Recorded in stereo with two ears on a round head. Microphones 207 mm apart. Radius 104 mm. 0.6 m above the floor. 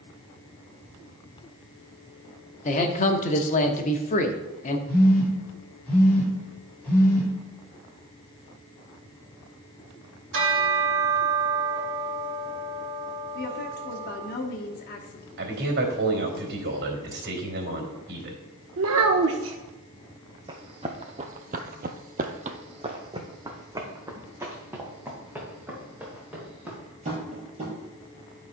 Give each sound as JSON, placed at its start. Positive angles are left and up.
{"t": 2.6, "sound": "a man speaking", "side_deg": 35, "distance_m": 1.0}
{"t": 4.9, "sound": "a phone buzzing", "side_deg": 5, "distance_m": 3.5}
{"t": 10.3, "sound": "a bell", "side_deg": -55, "distance_m": 1.8}
{"t": 13.3, "sound": "a woman speaking", "side_deg": 45, "distance_m": 1.2}
{"t": 15.4, "sound": "a man speaking", "side_deg": -50, "distance_m": 3.0}
{"t": 18.8, "sound": "a child speaking", "side_deg": -60, "distance_m": 0.6}
{"t": 20.5, "sound": "running footsteps", "side_deg": -20, "distance_m": 1.3}
{"t": 27.1, "sound": "tapping", "side_deg": -30, "distance_m": 4.0}